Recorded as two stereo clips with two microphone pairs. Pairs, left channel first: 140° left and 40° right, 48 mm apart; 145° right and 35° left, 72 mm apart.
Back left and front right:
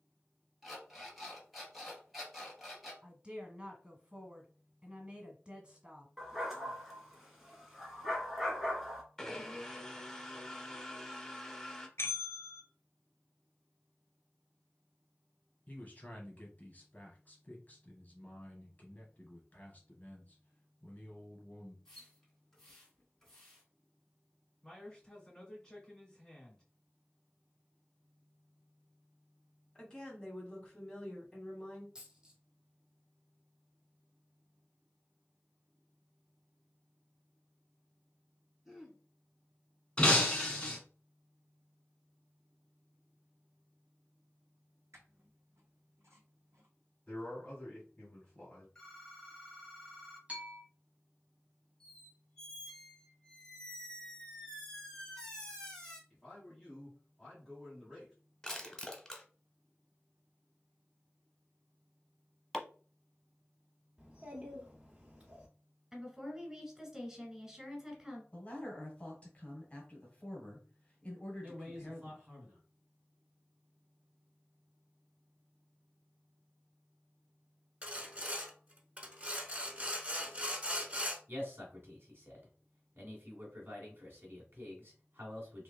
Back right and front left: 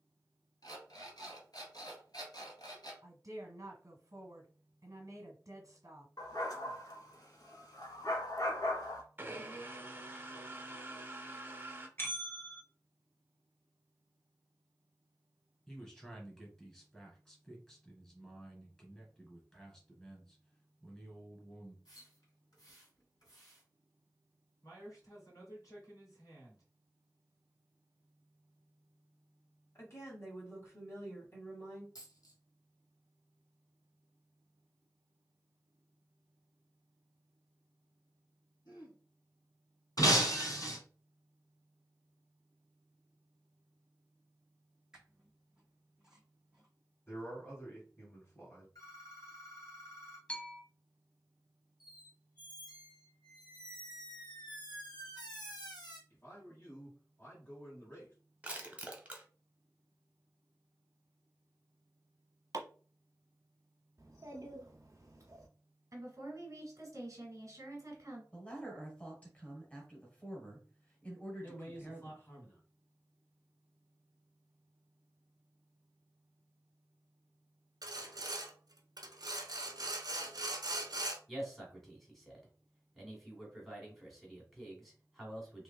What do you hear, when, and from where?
0.6 s an alarm clock: 125° right, 1.9 m
3.0 s a woman speaking: 20° left, 1.5 m
6.2 s a dog barking: 125° right, 1.2 m
9.2 s a blender: 70° left, 0.6 m
12.0 s a bell: 160° left, 0.8 m
15.7 s a man speaking: 145° left, 1.7 m
21.9 s a splash: 145° right, 2.5 m
24.6 s a man speaking: 150° right, 2.5 m
29.8 s a woman speaking: 155° right, 1.8 m
31.9 s a dropped coin: 115° right, 1.7 m
38.6 s throat clearing: 130° right, 2 m
40.0 s breaking glass: 155° right, 1.2 m
44.9 s a squeak: 50° right, 1.1 m
47.1 s a man speaking: 155° right, 1.8 m
48.8 s a phone ringing: 145° right, 2.5 m
50.3 s a bell: 80° right, 1.0 m
51.8 s a squeak: 145° right, 1.4 m
56.1 s a man speaking: 135° right, 1.7 m
58.4 s crushing: 85° left, 0.8 m
62.5 s chopping: 55° left, 0.8 m
64.0 s a child speaking: 15° left, 0.7 m
65.9 s a woman speaking: 30° left, 1.5 m
68.3 s a man speaking: 170° left, 1.6 m
71.4 s a man speaking: 110° right, 2 m
77.8 s sawing: 20° left, 0.8 m
81.3 s a man speaking: 60° right, 1.8 m